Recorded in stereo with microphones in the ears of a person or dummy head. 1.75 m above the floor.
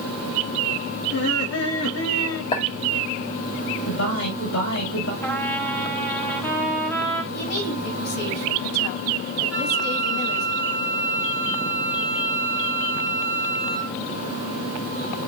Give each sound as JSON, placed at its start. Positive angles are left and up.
{"t": 1.1, "sound": "laughter", "side_deg": 60, "distance_m": 3.5}
{"t": 2.5, "sound": "a clink", "side_deg": 35, "distance_m": 3.0}
{"t": 3.9, "sound": "a man speaking", "side_deg": 85, "distance_m": 6.5}
{"t": 5.2, "sound": "a trumpet", "side_deg": 20, "distance_m": 2.0}
{"t": 7.3, "sound": "a woman speaking", "side_deg": 65, "distance_m": 2.5}
{"t": 9.5, "sound": "a flute", "side_deg": -5, "distance_m": 2.0}